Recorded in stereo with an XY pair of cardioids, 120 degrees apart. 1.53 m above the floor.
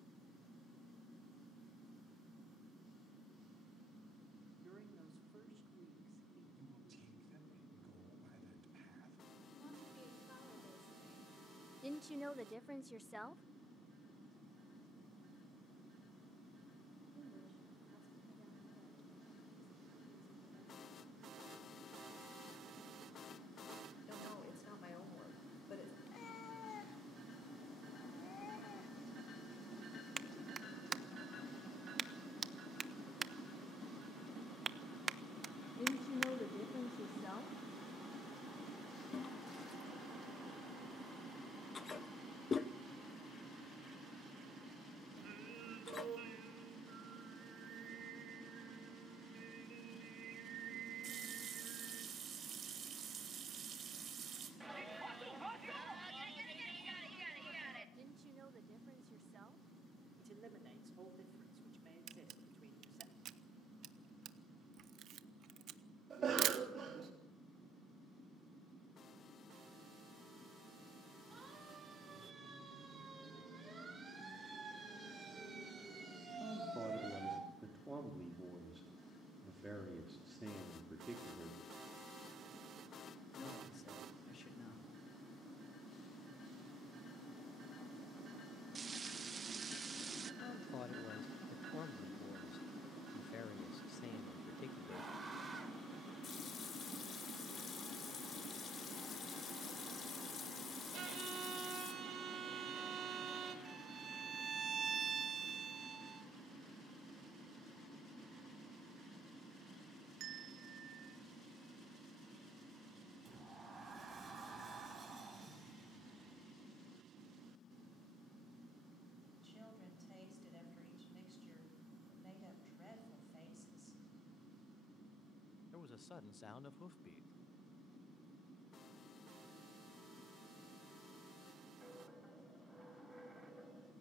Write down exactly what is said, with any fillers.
During those first weeks, he will take them and go by the path. What would be follow this? Didn't you know the difference yourself? But it's Didn't you know the difference yourself? The difference yourself? It eliminates all difference which may exist between yourself. I thought it was the Twombly boys, nefarious Sam in particular. No, I said I should know. I thought it was the Twombly boys, nefarious Sam in particular. Children tasted after each mixture and made up dreadful faces. There was a sudden sound of hoofbeat.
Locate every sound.
4.6 s a woman speaking: 35° right, 5 m
6.5 s a man speaking: 45° right, 9.5 m
9.5 s a woman speaking: 25° left, 5 m
11.8 s a woman speaking: 5° left, 0.6 m
17.1 s a woman speaking: 25° right, 5 m
24.1 s a woman speaking: 45° left, 6 m
26.0 s a cat meowing: 55° left, 2.5 m
30.2 s a clap: 35° right, 1.1 m
35.8 s a woman speaking: 30° left, 2.5 m
39.1 s a toilet flushing: 35° left, 1.0 m
45.2 s singing: 60° right, 3.5 m
51.0 s a running tap: 45° right, 4 m
54.6 s a shout: 10° right, 3 m
58.0 s a woman speaking: 40° right, 0.9 m
60.2 s a man speaking: 35° right, 4.5 m
62.1 s a camera shutter: 60° right, 1.3 m
66.1 s a cough: 35° right, 3.5 m
71.3 s a siren: 25° right, 5 m
76.4 s a man speaking: 5° right, 3.5 m
83.3 s a man speaking: 40° left, 3.5 m
88.8 s frying: 30° right, 0.7 m
90.4 s a man speaking: 55° left, 1.0 m
94.8 s a scream: 15° right, 5.5 m
96.2 s a running tap: 45° left, 4 m
100.9 s a violin: 50° right, 5 m
103.7 s a violin: 35° right, 0.5 m
110.2 s a bell: 65° right, 0.7 m
113.2 s a sliding door: 25° right, 7 m
119.4 s a woman speaking: straight ahead, 8 m
125.7 s a man speaking: 35° left, 0.6 m
131.8 s a dropped coin: straight ahead, 3.5 m